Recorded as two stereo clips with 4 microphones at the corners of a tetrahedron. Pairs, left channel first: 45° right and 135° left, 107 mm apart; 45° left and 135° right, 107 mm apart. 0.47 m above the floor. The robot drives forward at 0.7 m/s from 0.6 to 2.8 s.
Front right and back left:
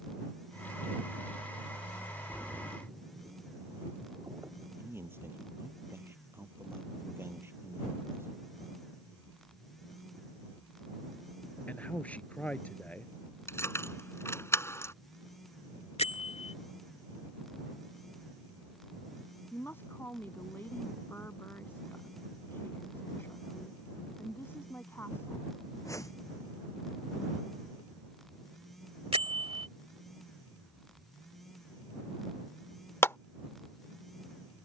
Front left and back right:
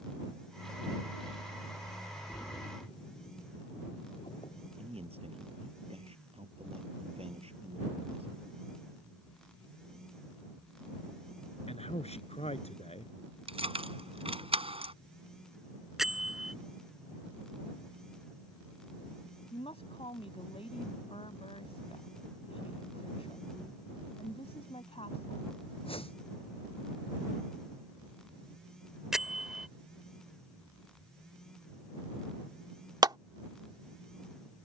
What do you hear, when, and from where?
2.3 s a splash: 70° left
4.8 s a man speaking: 155° right
11.7 s a man speaking: 30° left
13.5 s keys jangling: 110° right
16.0 s a bell: 50° right
19.5 s a woman speaking: 25° left
25.9 s a whoosh: 15° left
29.1 s a bell: 140° left
33.0 s a clap: 100° right